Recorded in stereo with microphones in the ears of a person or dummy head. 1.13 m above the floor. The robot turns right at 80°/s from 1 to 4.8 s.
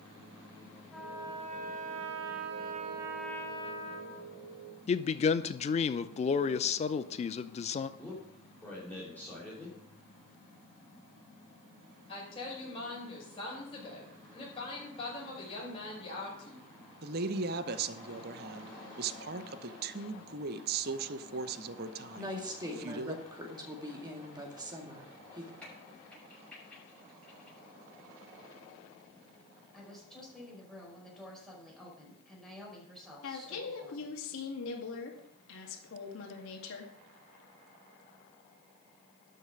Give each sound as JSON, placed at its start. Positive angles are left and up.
{"t": 0.9, "sound": "a trumpet", "azimuth_deg": -175, "distance_m": 1.6}
{"t": 4.9, "sound": "a man speaking", "side_deg": 35, "distance_m": 0.6}
{"t": 8.0, "sound": "a man speaking", "side_deg": 10, "distance_m": 3.5}
{"t": 12.1, "sound": "a woman speaking", "side_deg": 30, "distance_m": 6.0}
{"t": 17.0, "sound": "a woman speaking", "side_deg": -50, "distance_m": 0.8}
{"t": 22.1, "sound": "a woman speaking", "side_deg": -20, "distance_m": 2.0}
{"t": 25.6, "sound": "a crack", "side_deg": 5, "distance_m": 6.0}
{"t": 29.7, "sound": "a woman speaking", "side_deg": 5, "distance_m": 5.0}
{"t": 33.2, "sound": "a woman speaking", "side_deg": 75, "distance_m": 2.0}